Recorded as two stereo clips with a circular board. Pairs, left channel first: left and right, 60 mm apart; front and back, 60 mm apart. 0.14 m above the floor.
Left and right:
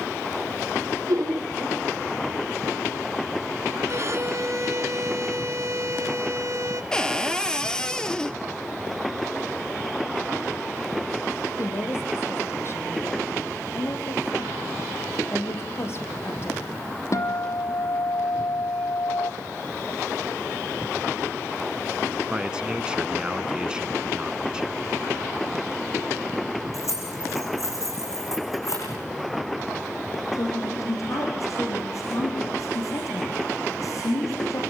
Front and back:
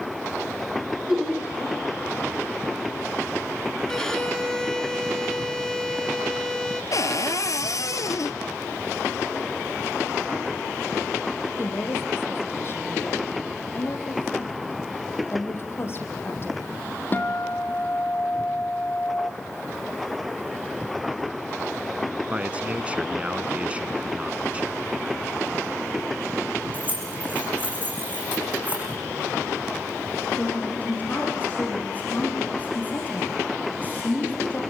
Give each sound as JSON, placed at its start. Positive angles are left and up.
{"t": 1.1, "sound": "laughter", "azimuth_deg": -90, "distance_m": 4.5}
{"t": 3.9, "sound": "a violin", "azimuth_deg": -80, "distance_m": 2.5}
{"t": 6.9, "sound": "a cupboard door", "azimuth_deg": 15, "distance_m": 1.6}
{"t": 11.6, "sound": "a woman speaking", "azimuth_deg": 45, "distance_m": 4.5}
{"t": 17.1, "sound": "a guitar", "azimuth_deg": 60, "distance_m": 1.7}
{"t": 22.3, "sound": "a man speaking", "azimuth_deg": -145, "distance_m": 1.1}
{"t": 26.7, "sound": "keys jangling", "azimuth_deg": 120, "distance_m": 7.5}
{"t": 30.3, "sound": "a woman speaking", "azimuth_deg": 60, "distance_m": 6.0}